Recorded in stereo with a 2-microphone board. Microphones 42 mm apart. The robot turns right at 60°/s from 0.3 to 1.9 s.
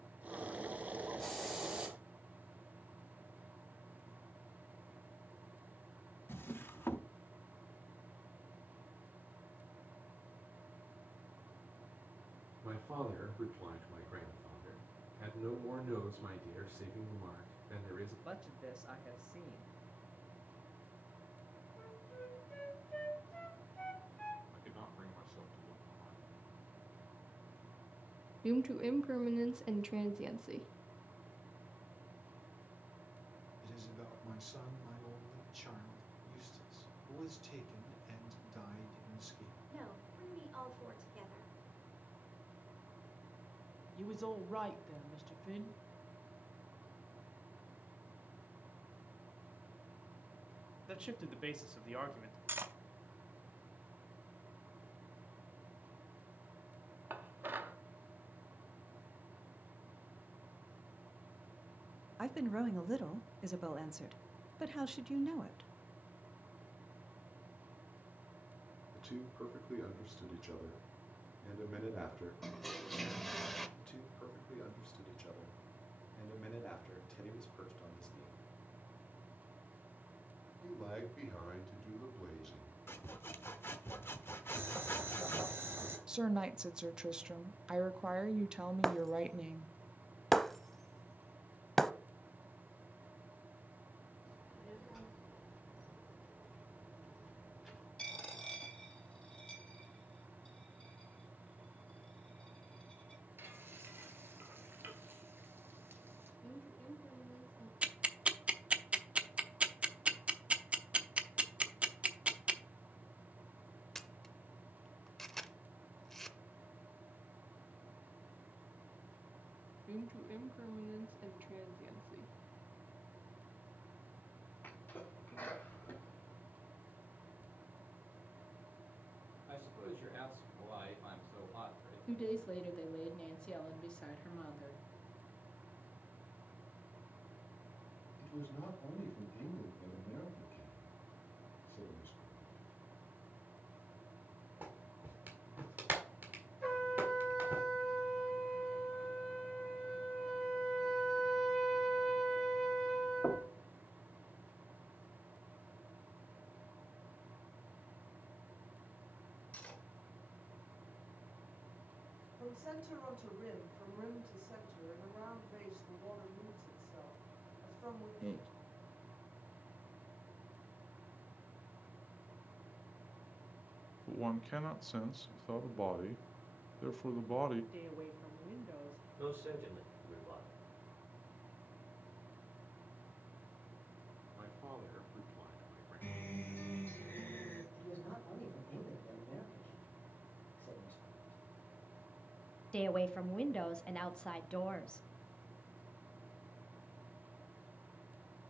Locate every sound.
1.2 s a hiss: 165° left, 4 m; by 2.0 s 155° right, 4 m
6.3 s a drawer: 65° left (ahead or behind), 0.5 m
12.6 s a man speaking: 60° right (ahead or behind), 1.9 m
18.2 s a woman speaking: 25° right (ahead or behind), 0.7 m
21.8 s a flute: 25° left (ahead or behind), 1.3 m
24.5 s a man speaking: 20° right (ahead or behind), 2 m
28.4 s a woman speaking: 20° right (ahead or behind), 0.6 m
33.6 s a man speaking: 5° right (ahead or behind), 2.5 m
39.7 s a woman speaking: 25° right (ahead or behind), 1.9 m
44.0 s a woman speaking: centre (ahead or behind), 0.6 m
50.9 s a man speaking: 25° right (ahead or behind), 0.9 m
52.5 s cutlery clinking: 65° right (ahead or behind), 0.5 m
57.1 s dishes clattering: 55° right (ahead or behind), 0.7 m
62.2 s a woman speaking: 10° right (ahead or behind), 0.5 m
68.9 s a man speaking: 5° right (ahead or behind), 1.5 m
72.4 s a toilet flushing: centre (ahead or behind), 0.8 m
73.8 s a man speaking: 20° left (ahead or behind), 1.9 m
80.6 s a man speaking: 10° left (ahead or behind), 2.5 m
82.9 s sawing: 70° left (ahead or behind), 0.8 m
84.5 s boiling: 65° right (ahead or behind), 3.5 m
86.1 s a woman speaking: 20° right (ahead or behind), 0.6 m
88.8 s breaking glass: 5° left (ahead or behind), 0.5 m
94.3 s a child speaking: 5° right (ahead or behind), 1.8 m
98.0 s a dropped coin: 15° left (ahead or behind), 3 m
103.4 s frying: 70° right (ahead or behind), 2 m
106.4 s a woman speaking: 35° left (ahead or behind), 1.1 m
107.8 s ticking: 35° right (ahead or behind), 0.7 m
114.0 s a camera shutter: 5° left (ahead or behind), 0.6 m
119.9 s a woman speaking: 45° right (ahead or behind), 0.9 m
124.6 s a sneeze: 60° left (ahead or behind), 1.4 m
129.5 s a man speaking: 60° right (ahead or behind), 2 m
132.1 s a woman speaking: 25° left (ahead or behind), 1.3 m
138.2 s a man speaking: 55° left (ahead or behind), 3 m
144.6 s a clap: 50° right (ahead or behind), 1.7 m
146.6 s a trumpet: centre (ahead or behind), 2.5 m
153.2 s knocking: 60° left (ahead or behind), 0.8 m
159.5 s cutlery clinking: 40° left (ahead or behind), 1.7 m
162.4 s a woman speaking: 40° right (ahead or behind), 3.5 m
168.2 s a man speaking: 20° right (ahead or behind), 0.6 m
174.1 s a man speaking: 5° left (ahead or behind), 0.6 m
177.7 s a woman speaking: 45° right (ahead or behind), 0.9 m
179.2 s a man speaking: 60° right (ahead or behind), 3 m
184.3 s a man speaking: 65° right (ahead or behind), 1.4 m
186.0 s a guitar: 55° left (ahead or behind), 3.5 m
187.7 s a man speaking: 50° left (ahead or behind), 3 m
192.7 s a woman speaking: 25° left (ahead or behind), 0.6 m